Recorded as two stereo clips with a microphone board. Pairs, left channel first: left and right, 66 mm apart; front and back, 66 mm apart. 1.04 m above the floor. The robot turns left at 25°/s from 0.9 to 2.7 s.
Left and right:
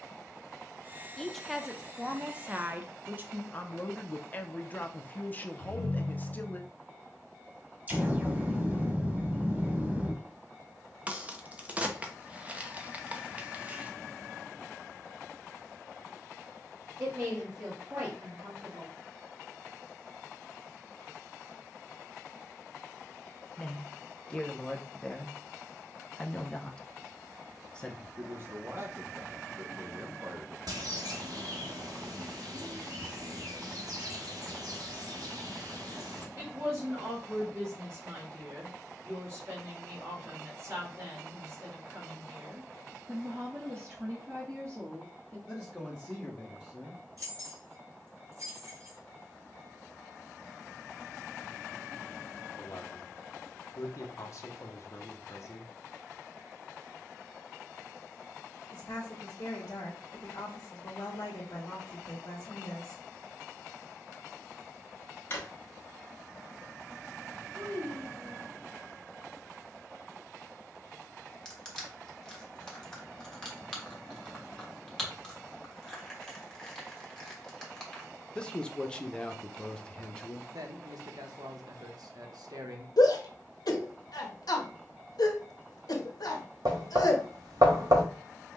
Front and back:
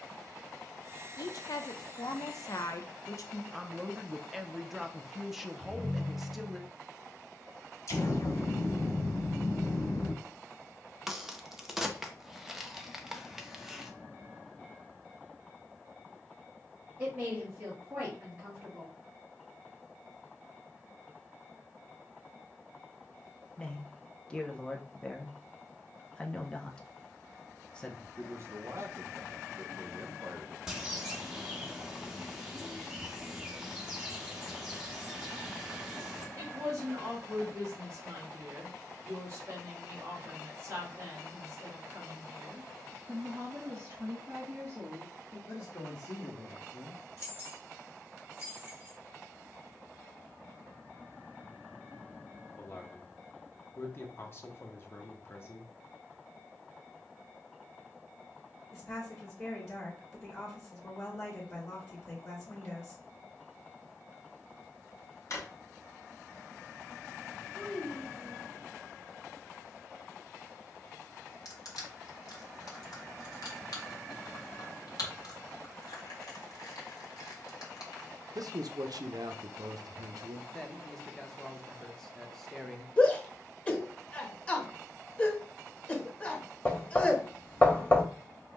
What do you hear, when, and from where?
1.2 s a woman speaking: 10° left, 0.7 m; by 3.4 s 30° right, 0.7 m
3.5 s a man speaking: 90° left, 0.5 m
5.6 s a ringtone: 60° left, 1.3 m
7.9 s an explosion: 25° right, 1.3 m
11.1 s a crack: 100° right, 0.6 m
17.0 s a woman speaking: 115° right, 2.5 m
23.6 s a man speaking: 40° left, 0.6 m
28.2 s a man speaking: 135° right, 0.8 m
30.7 s a bird: 100° right, 1.1 m
36.4 s a woman speaking: 135° right, 2 m
43.1 s a woman speaking: 130° right, 1.5 m
45.5 s a man speaking: 10° left, 1.2 m
47.2 s keys jangling: 120° right, 2 m
52.6 s a man speaking: 50° left, 0.9 m
58.7 s a woman speaking: 50° left, 1.5 m
65.3 s a drawer: 35° left, 1.0 m
67.5 s a child speaking: 75° right, 1.1 m
71.5 s crushing: 10° left, 1.4 m
78.3 s a man speaking: 165° left, 0.5 m
80.5 s a man speaking: 85° right, 0.9 m
83.0 s a shout: 70° left, 1.0 m
86.7 s knocking: 70° right, 1.0 m